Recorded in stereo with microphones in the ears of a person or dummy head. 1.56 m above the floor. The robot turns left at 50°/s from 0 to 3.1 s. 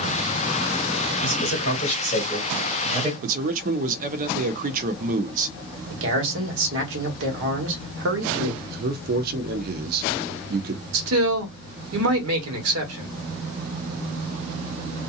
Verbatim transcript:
This is accomplished safely. I think but Sir Richmond was evidently a creature of moods. The garrison, snatching up their arms, hurried through. Her fortune and his, you could... Still, you might make an exception.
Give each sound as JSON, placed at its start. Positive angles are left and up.
{"t": 1.2, "sound": "a man speaking", "azimuth_deg": 80, "distance_m": 1.5}
{"t": 3.2, "sound": "a man speaking", "side_deg": -45, "distance_m": 0.6}
{"t": 5.9, "sound": "a man speaking", "side_deg": -70, "distance_m": 1.4}
{"t": 8.7, "sound": "a man speaking", "side_deg": -50, "distance_m": 0.5}
{"t": 10.9, "sound": "a man speaking", "side_deg": -90, "distance_m": 1.3}